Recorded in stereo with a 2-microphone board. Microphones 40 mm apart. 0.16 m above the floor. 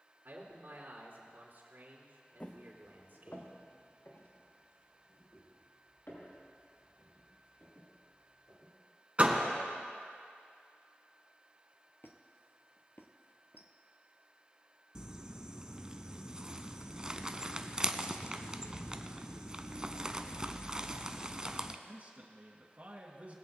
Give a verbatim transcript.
I opened my eyes upon a strange and weird landscape.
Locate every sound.
0.2 s a man speaking: 55° right (ahead or behind), 3 m
2.4 s footsteps: 35° left (ahead or behind), 0.9 m; by 8.6 s 75° left (ahead or behind), 9.5 m
9.2 s a door slam: 35° right (ahead or behind), 1.5 m
12.0 s a squeak: 70° left (ahead or behind), 0.9 m
14.9 s crumpling: 20° right (ahead or behind), 0.5 m
21.9 s a man speaking: 40° right (ahead or behind), 1.9 m